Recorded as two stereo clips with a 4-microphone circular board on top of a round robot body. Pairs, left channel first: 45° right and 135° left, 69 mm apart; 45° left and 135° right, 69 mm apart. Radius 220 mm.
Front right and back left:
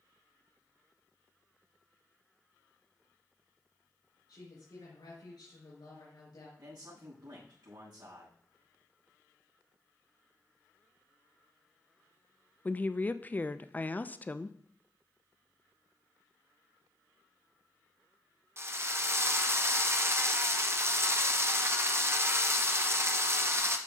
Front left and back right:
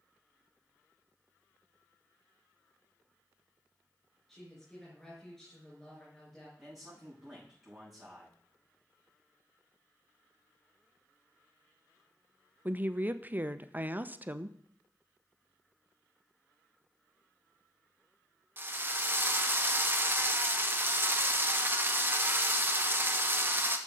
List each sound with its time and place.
4.3 s a woman speaking: 35° right, 4 m
6.6 s a man speaking: 140° left, 6.5 m
12.7 s a woman speaking: 95° right, 0.8 m
18.6 s a drill: 175° left, 1.3 m